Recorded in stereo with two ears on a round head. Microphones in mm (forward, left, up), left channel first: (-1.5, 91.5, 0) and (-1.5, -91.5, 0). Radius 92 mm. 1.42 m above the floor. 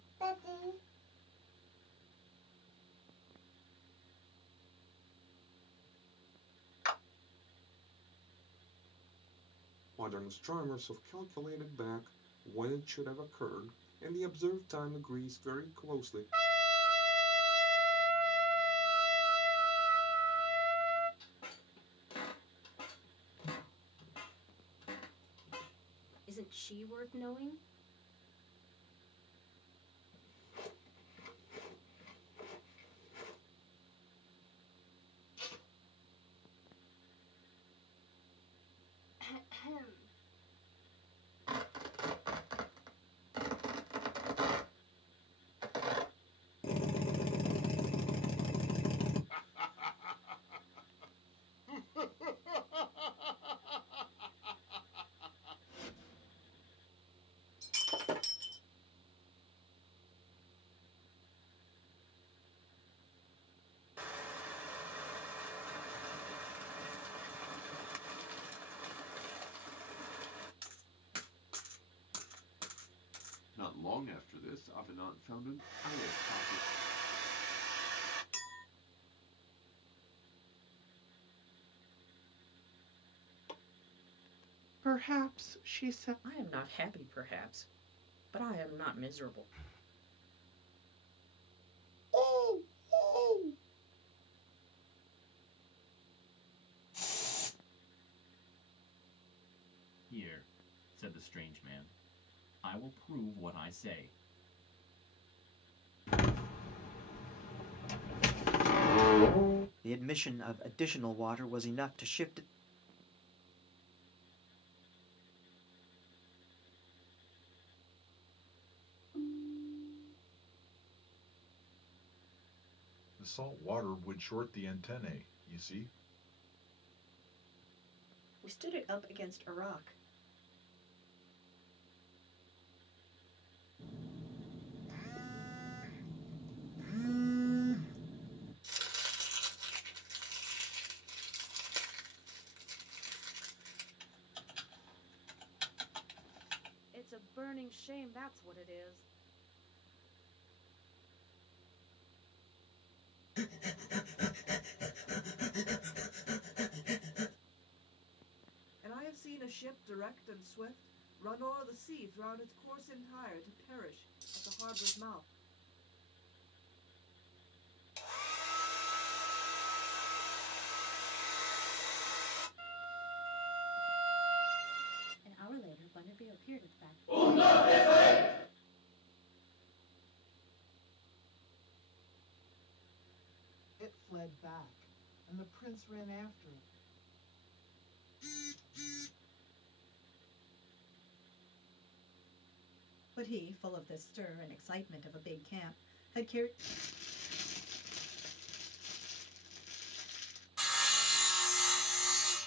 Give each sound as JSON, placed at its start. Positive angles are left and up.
{"t": 0.2, "sound": "a child speaking", "side_deg": -15, "distance_m": 0.7}
{"t": 6.8, "sound": "a clap", "side_deg": 45, "distance_m": 1.4}
{"t": 10.0, "sound": "a man speaking", "side_deg": -15, "distance_m": 0.8}
{"t": 16.3, "sound": "a trumpet", "side_deg": -5, "distance_m": 1.4}
{"t": 21.2, "sound": "a squeak", "side_deg": 25, "distance_m": 0.5}
{"t": 26.3, "sound": "a woman speaking", "side_deg": 0, "distance_m": 0.9}
{"t": 30.1, "sound": "a drawer", "side_deg": 40, "distance_m": 1.7}
{"t": 35.4, "sound": "tape being pulled", "side_deg": 25, "distance_m": 0.9}
{"t": 39.2, "sound": "throat clearing", "side_deg": 80, "distance_m": 0.8}
{"t": 41.5, "sound": "tearing paper", "side_deg": -25, "distance_m": 0.6}
{"t": 46.6, "sound": "a drill", "side_deg": 25, "distance_m": 0.8}
{"t": 49.3, "sound": "laughter", "side_deg": 25, "distance_m": 0.6}
{"t": 55.7, "sound": "a whoosh", "side_deg": 35, "distance_m": 1.1}
{"t": 57.6, "sound": "breaking glass", "side_deg": -20, "distance_m": 1.6}
{"t": 64.0, "sound": "crushing", "side_deg": -10, "distance_m": 0.6}
{"t": 70.6, "sound": "a dropped coin", "side_deg": -25, "distance_m": 1.1}
{"t": 73.5, "sound": "a man speaking", "side_deg": 45, "distance_m": 1.1}
{"t": 75.6, "sound": "a hair dryer", "side_deg": -55, "distance_m": 0.6}
{"t": 78.3, "sound": "a clink", "side_deg": 10, "distance_m": 0.6}
{"t": 83.5, "sound": "chopping", "side_deg": 35, "distance_m": 1.1}
{"t": 84.8, "sound": "a woman speaking", "side_deg": -45, "distance_m": 0.5}
{"t": 86.2, "sound": "a woman speaking", "side_deg": -50, "distance_m": 0.7}
{"t": 89.5, "sound": "breathing", "side_deg": -5, "distance_m": 0.7}
{"t": 92.1, "sound": "a bird", "side_deg": -70, "distance_m": 0.7}
{"t": 96.9, "sound": "a hiss", "side_deg": 35, "distance_m": 1.8}
{"t": 100.1, "sound": "a man speaking", "side_deg": 60, "distance_m": 1.3}
{"t": 106.1, "sound": "a door slam", "side_deg": 40, "distance_m": 0.7}
{"t": 109.8, "sound": "a man speaking", "side_deg": -5, "distance_m": 0.6}
{"t": 119.1, "sound": "a ringtone", "side_deg": 30, "distance_m": 1.5}
{"t": 123.2, "sound": "a man speaking", "side_deg": 10, "distance_m": 0.9}
{"t": 128.4, "sound": "a woman speaking", "side_deg": -35, "distance_m": 0.9}
{"t": 133.8, "sound": "a phone buzzing", "side_deg": -15, "distance_m": 0.5}
{"t": 138.6, "sound": "chopping", "side_deg": -20, "distance_m": 0.8}
{"t": 144.0, "sound": "typing on a keyboard", "side_deg": -5, "distance_m": 0.9}
{"t": 146.9, "sound": "a woman speaking", "side_deg": -5, "distance_m": 0.5}
{"t": 153.4, "sound": "breathing", "side_deg": 35, "distance_m": 0.6}
{"t": 158.8, "sound": "a woman speaking", "side_deg": 55, "distance_m": 0.6}
{"t": 164.2, "sound": "cutlery clinking", "side_deg": -25, "distance_m": 0.7}
{"t": 168.0, "sound": "a hair dryer", "side_deg": 55, "distance_m": 0.9}
{"t": 172.6, "sound": "a violin", "side_deg": -20, "distance_m": 1.0}
{"t": 175.2, "sound": "a woman speaking", "side_deg": 45, "distance_m": 0.9}
{"t": 177.1, "sound": "a shout", "side_deg": 70, "distance_m": 0.7}
{"t": 183.8, "sound": "a woman speaking", "side_deg": 85, "distance_m": 1.1}
{"t": 188.2, "sound": "a phone buzzing", "side_deg": 60, "distance_m": 1.1}
{"t": 193.2, "sound": "a woman speaking", "side_deg": 65, "distance_m": 1.2}
{"t": 196.6, "sound": "crumpling", "side_deg": 35, "distance_m": 0.5}
{"t": 200.6, "sound": "sawing", "side_deg": 0, "distance_m": 0.6}